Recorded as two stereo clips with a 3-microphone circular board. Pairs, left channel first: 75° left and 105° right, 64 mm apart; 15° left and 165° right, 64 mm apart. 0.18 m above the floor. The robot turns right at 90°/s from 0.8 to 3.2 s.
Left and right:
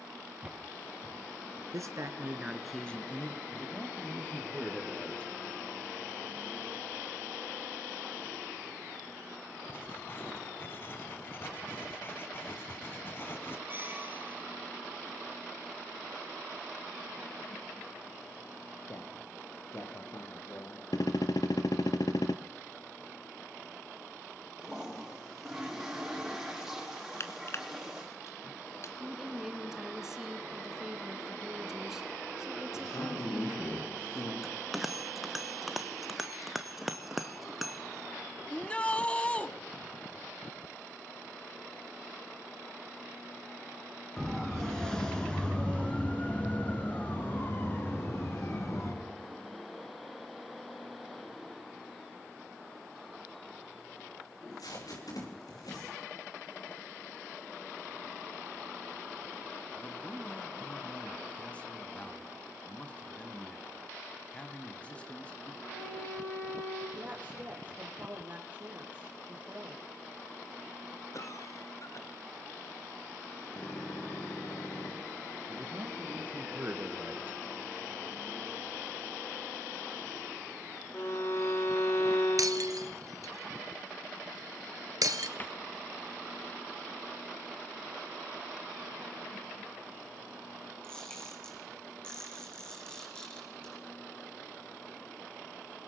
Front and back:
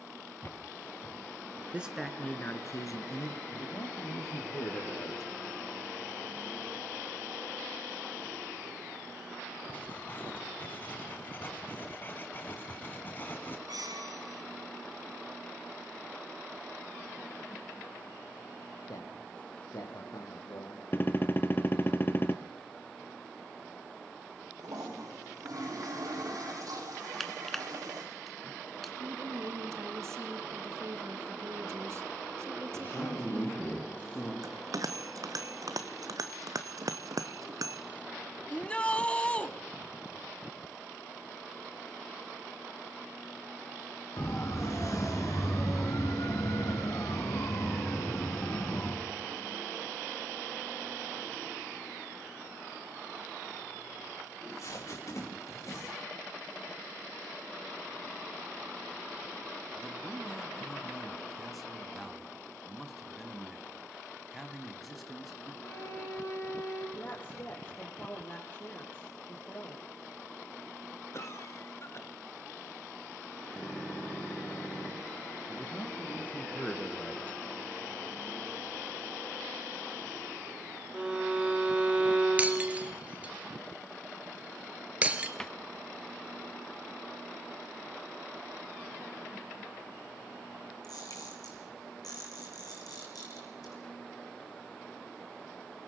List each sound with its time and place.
0.4 s footsteps: 35° right, 1.3 m; by 2.2 s 145° left, 1.3 m
1.7 s a man speaking: 100° right, 2 m; by 3.4 s 30° left, 2 m
3.5 s a man speaking: 5° left, 5 m
9.7 s writing: 50° left, 2 m
13.7 s a squeak: 160° right, 2.5 m
18.9 s a man speaking: 30° left, 6 m
20.9 s a gunshot: 70° left, 1.2 m
24.6 s a toilet flushing: 170° left, 6 m
27.2 s crushing: 100° left, 2.0 m
29.0 s a woman speaking: 175° left, 2 m
32.7 s a man speaking: 70° left, 7 m
34.4 s a bell: 165° left, 1.8 m
38.5 s a shout: 45° left, 1.0 m
44.2 s a siren: 10° right, 3.5 m; by 48.9 s 40° left, 3.5 m
54.3 s tape being pulled: 55° left, 8 m
59.8 s a man speaking: 105° left, 1.8 m
65.6 s a violin: 40° left, 6.5 m
67.0 s a woman speaking: 45° right, 4 m
71.1 s a cough: 55° left, 2.5 m
73.6 s a gunshot: 85° left, 7 m
75.5 s a man speaking: 50° right, 2.5 m
80.9 s a violin: 120° left, 1.6 m
82.4 s breaking glass: 100° right, 1.9 m
85.4 s a cupboard door: 85° left, 0.9 m
90.8 s a camera shutter: straight ahead, 6 m